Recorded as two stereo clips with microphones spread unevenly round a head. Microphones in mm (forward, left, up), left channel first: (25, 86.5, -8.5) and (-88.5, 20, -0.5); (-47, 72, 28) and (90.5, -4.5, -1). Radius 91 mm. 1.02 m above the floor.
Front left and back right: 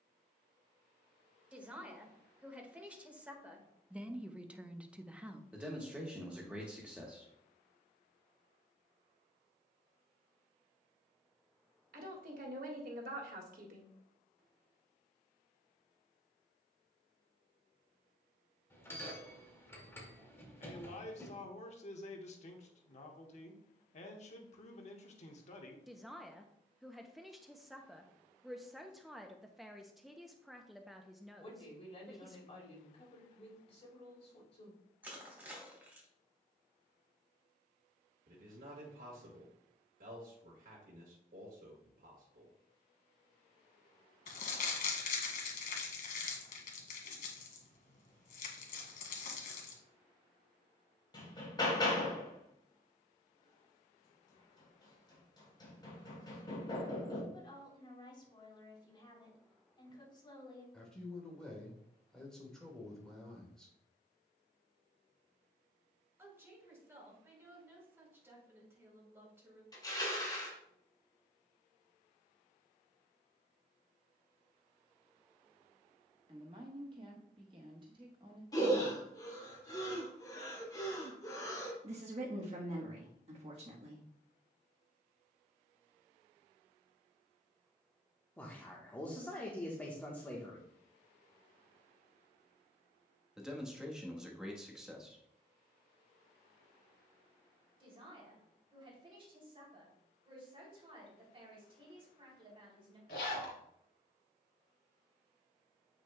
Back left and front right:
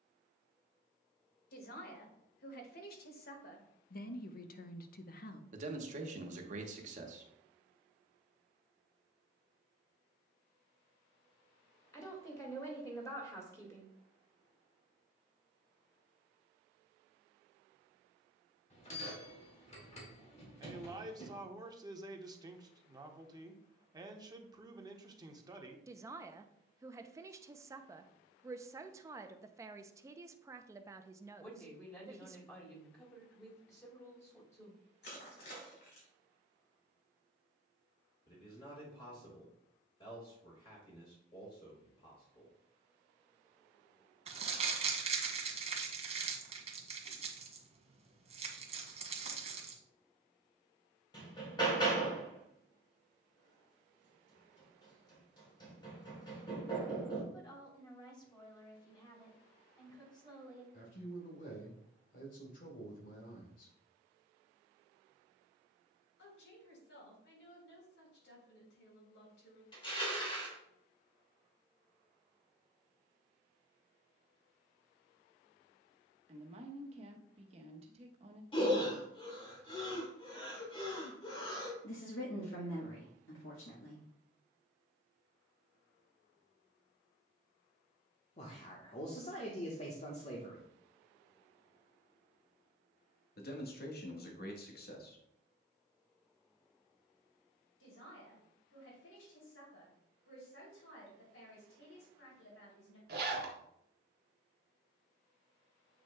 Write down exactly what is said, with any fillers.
Desire, who had finished his supper. Then he returned to the house. The demonstration was a great success. I don't think I know anything about housekeeping. A live sawhorse is a distinct novelty and should prove an interesting study. Desire, who had finished his supper, grew so tired of the fairy's tedious prattle about his nose. One day we landed on an island covered with several sorts of... But it is not impossible. Else were happiness also impossible. Put all in a rice boiler if you have it, and cook slowly. After you went away, I had some trouble with my eyes. Of Jane herself, I know of no such definite tale of love to relate. And the mining camp began to take on its... This is written from memory, unfortunately. Why, our whole society is based on slavery. The demonstration was a great success. Desire, who had finished his supper, grew so tired of the fairy's tedious prattle about his nose.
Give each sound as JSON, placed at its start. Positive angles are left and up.
{"t": 1.5, "sound": "a man speaking", "azimuth_deg": 130, "distance_m": 1.5}
{"t": 3.9, "sound": "a woman speaking", "azimuth_deg": 130, "distance_m": 0.8}
{"t": 5.5, "sound": "a man speaking", "azimuth_deg": -65, "distance_m": 1.1}
{"t": 11.9, "sound": "a woman speaking", "azimuth_deg": -130, "distance_m": 1.7}
{"t": 18.7, "sound": "a bell", "azimuth_deg": 105, "distance_m": 2.0}
{"t": 20.6, "sound": "a man speaking", "azimuth_deg": 20, "distance_m": 1.1}
{"t": 25.9, "sound": "a man speaking", "azimuth_deg": -55, "distance_m": 0.5}
{"t": 31.4, "sound": "a woman speaking", "azimuth_deg": 75, "distance_m": 4.0}
{"t": 35.0, "sound": "crushing", "azimuth_deg": 135, "distance_m": 3.5}
{"t": 38.3, "sound": "a man speaking", "azimuth_deg": -140, "distance_m": 1.6}
{"t": 44.3, "sound": "crumpling", "azimuth_deg": 20, "distance_m": 1.7}
{"t": 51.1, "sound": "hammering", "azimuth_deg": 90, "distance_m": 4.0}
{"t": 57.3, "sound": "a woman speaking", "azimuth_deg": 85, "distance_m": 3.5}
{"t": 60.7, "sound": "a man speaking", "azimuth_deg": 115, "distance_m": 3.5}
{"t": 66.2, "sound": "a woman speaking", "azimuth_deg": 140, "distance_m": 4.0}
{"t": 69.7, "sound": "crushing", "azimuth_deg": 90, "distance_m": 3.0}
{"t": 76.3, "sound": "a woman speaking", "azimuth_deg": -85, "distance_m": 0.9}
{"t": 78.5, "sound": "breathing", "azimuth_deg": 95, "distance_m": 3.0}
{"t": 81.8, "sound": "a woman speaking", "azimuth_deg": 170, "distance_m": 1.4}
{"t": 88.4, "sound": "a man speaking", "azimuth_deg": 105, "distance_m": 1.1}
{"t": 93.4, "sound": "a man speaking", "azimuth_deg": 125, "distance_m": 1.3}
{"t": 97.8, "sound": "a man speaking", "azimuth_deg": 160, "distance_m": 3.0}
{"t": 103.1, "sound": "a zipper", "azimuth_deg": -10, "distance_m": 2.5}